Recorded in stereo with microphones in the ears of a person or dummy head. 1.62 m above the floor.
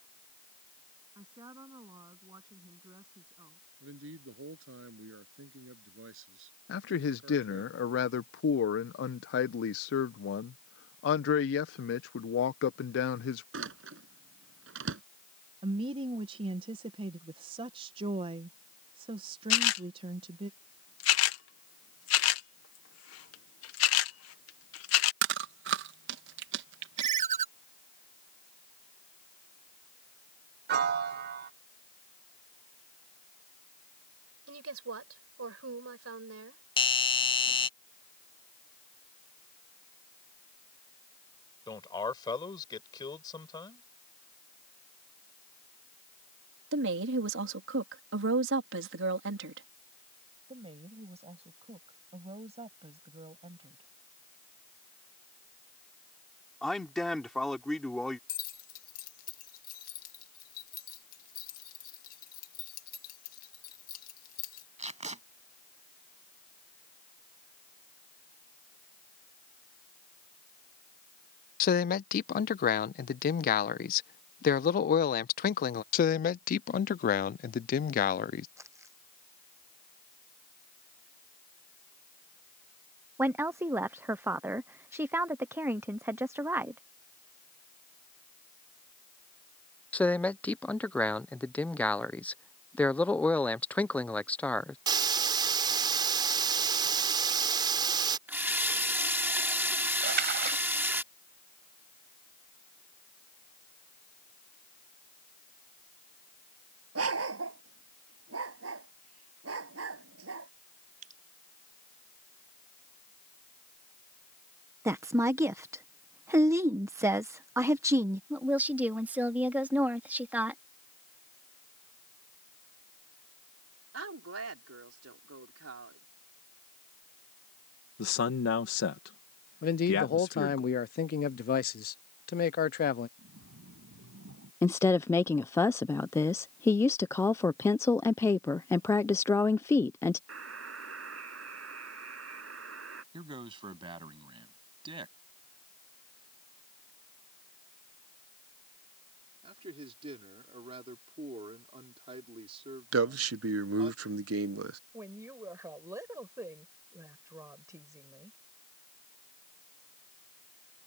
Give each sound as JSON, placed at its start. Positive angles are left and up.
{"t": 1.1, "sound": "a woman speaking", "side_deg": -15}
{"t": 3.8, "sound": "a man speaking", "side_deg": -85}
{"t": 6.7, "sound": "a man speaking", "side_deg": 70}
{"t": 13.5, "sound": "a door slam", "side_deg": -80}
{"t": 15.6, "sound": "a woman speaking", "side_deg": -35}
{"t": 19.5, "sound": "a camera shutter", "side_deg": 80}
{"t": 25.2, "sound": "chewing", "side_deg": -75}
{"t": 27.0, "sound": "a ringtone", "side_deg": -45}
{"t": 30.7, "sound": "a piano", "side_deg": -50}
{"t": 34.5, "sound": "a woman speaking", "side_deg": -80}
{"t": 36.8, "sound": "a doorbell", "side_deg": 30}
{"t": 41.7, "sound": "a man speaking", "side_deg": 20}
{"t": 46.7, "sound": "a woman speaking", "side_deg": -80}
{"t": 50.5, "sound": "a woman speaking", "side_deg": -25}
{"t": 56.6, "sound": "a man speaking", "side_deg": 10}
{"t": 58.3, "sound": "keys jangling", "side_deg": 50}
{"t": 64.8, "sound": "tape being pulled", "side_deg": -30}
{"t": 71.6, "sound": "a man speaking", "side_deg": 50}
{"t": 75.9, "sound": "a man speaking", "side_deg": 45}
{"t": 78.6, "sound": "crumpling", "side_deg": -5}
{"t": 83.2, "sound": "a woman speaking", "side_deg": -5}
{"t": 89.9, "sound": "a man speaking", "side_deg": 10}
{"t": 94.9, "sound": "a hiss", "side_deg": -25}
{"t": 98.3, "sound": "a running tap", "side_deg": -5}
{"t": 100.0, "sound": "a splash", "side_deg": -50}
{"t": 107.0, "sound": "a dog barking", "side_deg": -75}
{"t": 111.0, "sound": "dripping", "side_deg": -50}
{"t": 114.8, "sound": "a woman speaking", "side_deg": -10}
{"t": 118.3, "sound": "a woman speaking", "side_deg": -10}
{"t": 123.9, "sound": "a woman speaking", "side_deg": -80}
{"t": 128.0, "sound": "a man speaking", "side_deg": 75}
{"t": 129.6, "sound": "a man speaking", "side_deg": 50}
{"t": 133.2, "sound": "a splash", "side_deg": -80}
{"t": 134.6, "sound": "a woman speaking", "side_deg": 10}
{"t": 140.3, "sound": "a buzzer", "side_deg": -80}
{"t": 143.1, "sound": "a man speaking", "side_deg": -30}
{"t": 149.4, "sound": "a man speaking", "side_deg": -35}
{"t": 152.9, "sound": "a man speaking", "side_deg": -80}
{"t": 154.9, "sound": "a woman speaking", "side_deg": -10}